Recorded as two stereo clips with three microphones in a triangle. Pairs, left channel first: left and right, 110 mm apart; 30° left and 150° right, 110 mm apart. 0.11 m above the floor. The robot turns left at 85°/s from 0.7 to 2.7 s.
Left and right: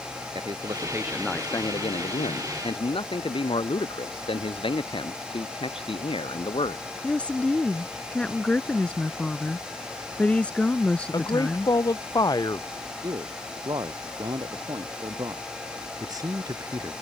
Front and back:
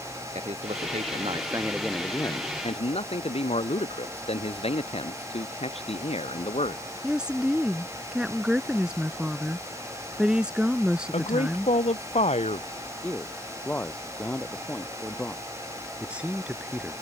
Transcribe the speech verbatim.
Effie's solicitation knife sang it again and again, and nothing could be more ludicrous than his vain attempt to catch the air in the word. Yes, indeed. Captain Griffin is my father, but he's gone most of the time. A great ball of fire. Good. Large, ground at the point, or drop. It seemed to Peter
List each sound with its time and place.
0.3 s a man speaking: 135° right; by 6.8 s 55° left
7.0 s a woman speaking: 145° left
11.1 s a man speaking: 35° left
13.0 s a man speaking: 45° right
16.0 s a man speaking: 75° right